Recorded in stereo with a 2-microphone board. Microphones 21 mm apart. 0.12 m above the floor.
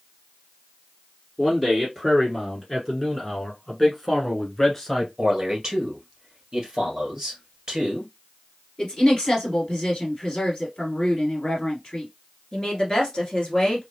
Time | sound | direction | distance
1.4 | a man speaking | 10° right (ahead or behind) | 1.9 m
5.2 | a man speaking | 25° right (ahead or behind) | 1.8 m
8.8 | a woman speaking | 45° left (ahead or behind) | 1.7 m
12.5 | a woman speaking | 40° left (ahead or behind) | 1.5 m